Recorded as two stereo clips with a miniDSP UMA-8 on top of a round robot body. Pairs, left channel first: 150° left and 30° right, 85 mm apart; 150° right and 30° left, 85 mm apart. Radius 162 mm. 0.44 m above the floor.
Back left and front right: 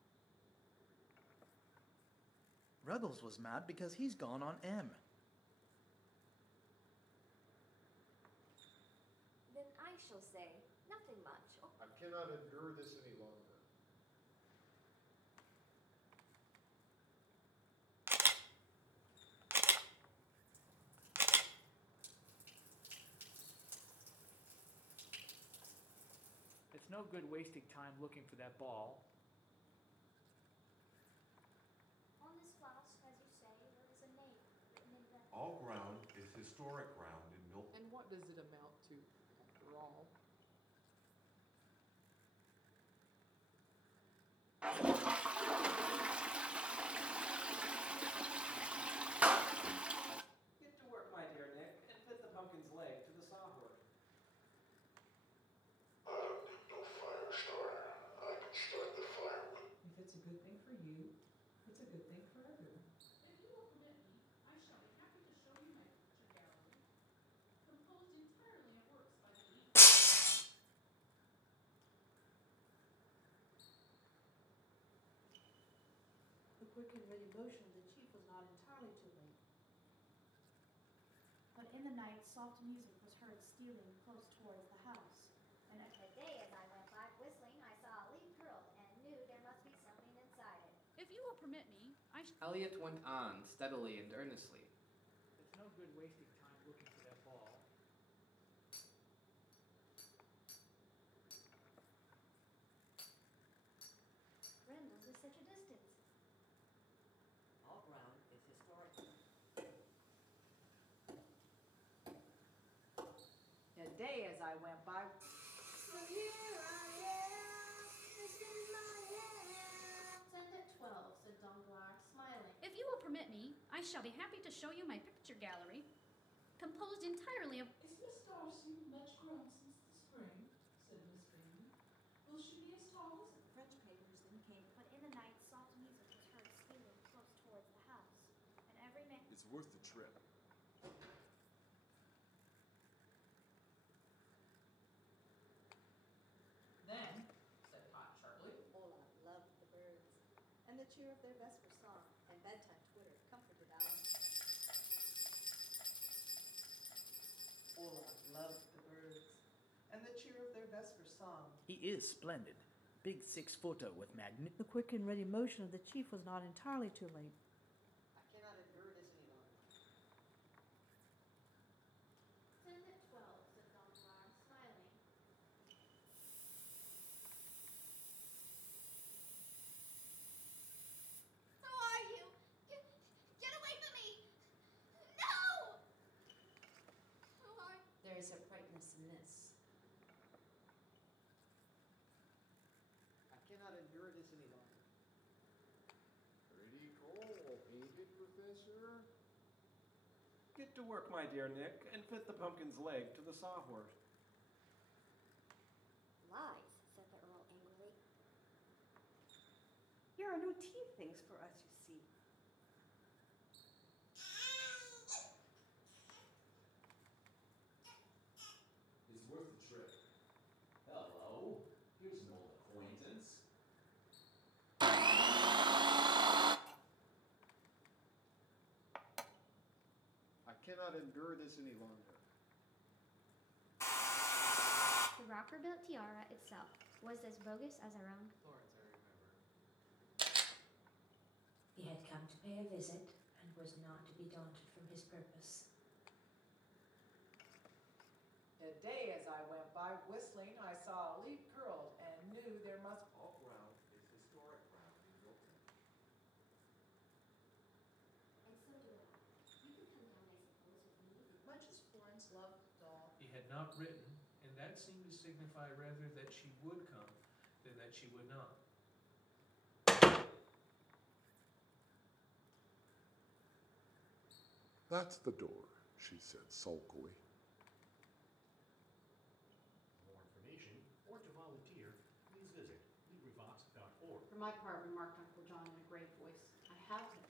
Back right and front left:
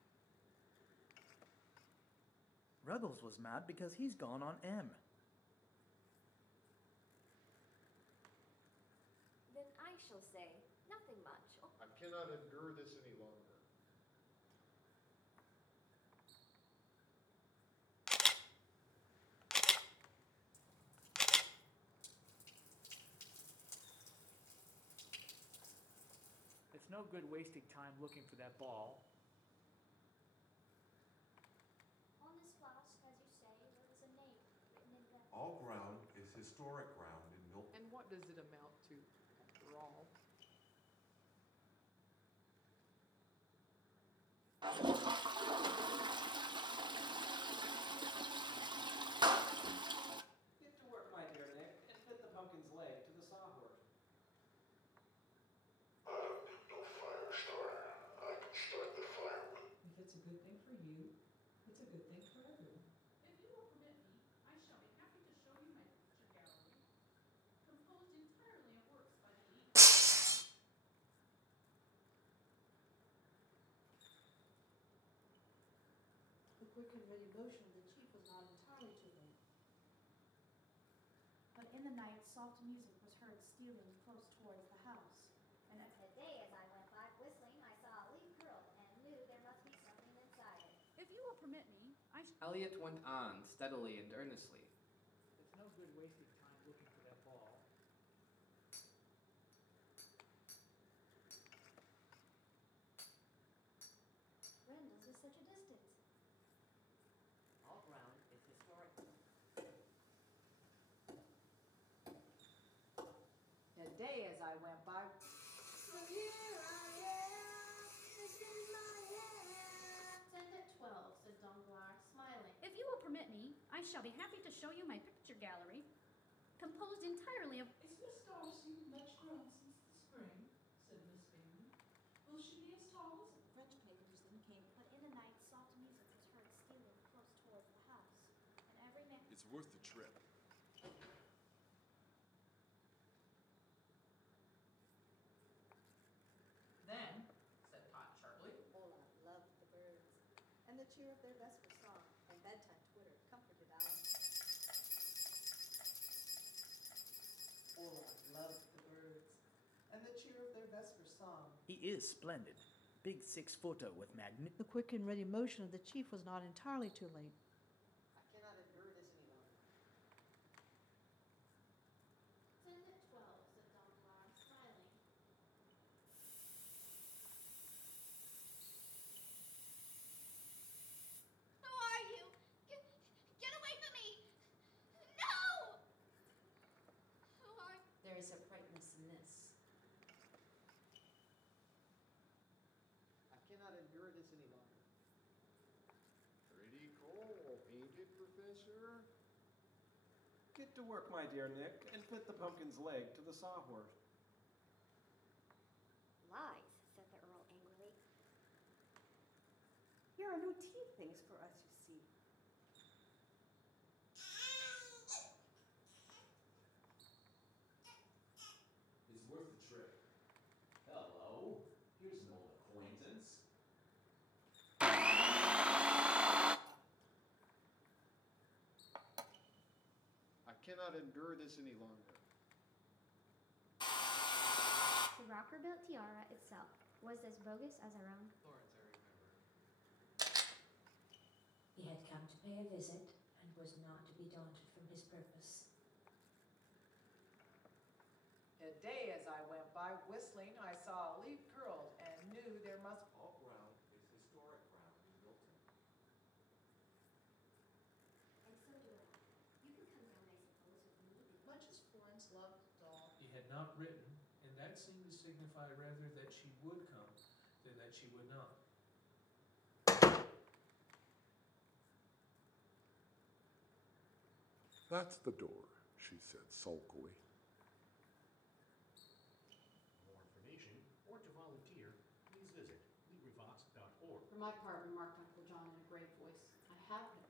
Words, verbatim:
Ruggles was mad because he's gone on M. Then I shall say, nothing much. Oh. I cannot endure this any longer. It's no good wasting time looking for that ball. On this flask, as you say, there is a name written in red. All ground is historic ground in Milton. And what does it amount to, after all? Get to work, my dear Nick, and fit the pumpkin's leg to the sawhorse. If it's a good thing for you, it's a good thing for everyone. If you will permit me, I shall be happy to show you my picture gallery, composed entirely of works by the The quick and ready motion of the chief was not entirely too late. But in the night, soft music was heard stealing close towards the house. And at the day, as I went by whistling, I saw a leaf curl and knew there must be something inside it. If you will permit me, I sh- Elliot went on, steadily and earnestly. It's no good wasting time looking for that ball. Brendan's is such a distance. All ground is historic. A day as I went by. So here I am, it's in my hands. Send at twelve, said Danglars, smiling. If you will permit me, I shall be happy to show you my picture gallery, composed entirely of... Is Miss Darcy much grown since the spring? Said Miss Green. Will she be as tall as... French papers then came, but in the night, soft music was heard stealing close towards the house, and every man... It's worth the trip. Then, said Tot sharply, Olaf loved the birds, and the cheer of their vesper song and bedtime twitter comforted Alice. Olaf loved the birds, and the cheer of their vesper song. He is splendid. Big six-footer with magnet. The quick and ready motion of the chief was not entirely too late. I cannot endure this any longer. Send at twelve, said Danglars, smiling. There is a brightness in this. I cannot endure this any longer. Pretty cool, ain't it, Professor? Get to work, my dear Nick, and fit the pumpkin's leg to the sawhorse. Lies, said the Earl angrily. Here are no tea things for us, you see. It's worth the trip. Hello, here's an old acquaintance. I cannot endure this any longer. The rocker-built tiara itself was as bogus as our own. Florence, I remember. He had come to pay a visit and was not to be daunted from his purpose. A day as I went by whistling, I saw a leaf curled and knew there must... All ground is historic ground in Milton. And so do I. You can come down, I suppose, if you need it. Much as Florence loved the doll. He had not written, and that seemed to signify rather that she would come than that she would not. That's the door, she said sulkily. Or to volunteer, please visit LibriVox dot org. For my part, remarked Uncle John in a grave voice, I have no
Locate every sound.
2.8 s a man speaking: 135° right, 0.8 m
9.5 s a woman speaking: 85° right, 1.8 m
11.8 s a man speaking: 80° right, 6 m
18.1 s a camera shutter: 70° right, 0.8 m
20.5 s dripping: 95° right, 6 m
26.7 s a man speaking: 85° left, 1.1 m
32.2 s a woman speaking: 160° right, 3.5 m
35.3 s a man speaking: 100° right, 3.5 m
37.7 s a woman speaking: 45° right, 1.4 m
44.6 s a toilet flushing: 45° left, 0.7 m
49.2 s a clap: 45° left, 1.1 m
50.6 s a man speaking: 165° right, 4 m
56.0 s laughter: 165° left, 4.5 m
59.8 s a woman speaking: 165° right, 6.5 m
63.2 s a woman speaking: 175° left, 7.5 m
69.8 s breaking glass: 85° left, 0.7 m
76.6 s a woman speaking: 150° right, 4.5 m
81.6 s a woman speaking: 15° right, 4.5 m
86.0 s a woman speaking: 135° right, 3 m
91.0 s a woman speaking: 75° left, 0.9 m
92.4 s a man speaking: 95° right, 1.8 m
95.4 s a man speaking: 140° right, 1.5 m
98.7 s a clink: 145° left, 1.7 m
104.7 s a woman speaking: 135° right, 2.5 m
107.6 s a man speaking: 145° left, 3 m
109.0 s tapping: 5° right, 3 m
113.8 s a woman speaking: 35° left, 1.7 m
115.2 s singing: 90° right, 1.3 m
120.3 s a woman speaking: 175° right, 7.5 m
122.6 s a woman speaking: 120° right, 1.4 m
127.8 s a woman speaking: 140° left, 7.5 m
133.4 s a woman speaking: 20° left, 3 m
134.8 s a woman speaking: 40° left, 2 m
139.3 s a man speaking: 125° left, 1.0 m
140.8 s a whoosh: 75° right, 3 m
146.8 s a woman speaking: 150° left, 7 m
148.7 s a woman speaking: 10° right, 2.5 m
153.8 s keys jangling: 170° left, 1.1 m
157.8 s a woman speaking: 130° right, 4 m
161.7 s a man speaking: 170° right, 0.8 m
164.6 s a woman speaking: 145° left, 0.7 m
168.1 s a man speaking: 5° right, 4.5 m
172.6 s a woman speaking: 150° right, 4.5 m
176.1 s a hiss: 65° right, 3 m
181.6 s a shout: 75° right, 2 m
188.0 s a woman speaking: 20° right, 4.5 m
193.3 s a man speaking: 90° left, 1.7 m
196.5 s a man speaking: 130° left, 2 m
200.6 s a man speaking: 25° left, 1.7 m
206.2 s a woman speaking: 50° right, 1.3 m
210.2 s a woman speaking: 75° left, 1.4 m
214.2 s a baby crying: 175° left, 3.5 m
219.1 s a man speaking: 170° left, 7.5 m
224.8 s a blender: 45° right, 0.6 m
226.7 s cutlery clinking: 60° left, 0.7 m
230.5 s a man speaking: 130° left, 1.6 m
233.8 s a hair dryer: 155° right, 1.1 m
235.2 s a woman speaking: 70° left, 1.2 m
238.4 s a man speaking: 70° right, 5 m
240.2 s a camera shutter: 15° right, 0.9 m
241.8 s a woman speaking: 135° right, 3 m
248.6 s a woman speaking: 50° right, 3.5 m
253.1 s a man speaking: 170° right, 7 m
258.4 s a woman speaking: 155° left, 8 m
261.4 s a woman speaking: 155° right, 4.5 m
263.2 s a man speaking: 135° right, 3.5 m
269.9 s a door slam: 125° right, 0.6 m
274.9 s a man speaking: 10° right, 0.8 m
280.0 s a man speaking: 90° right, 4.5 m
284.3 s a woman speaking: 140° right, 5 m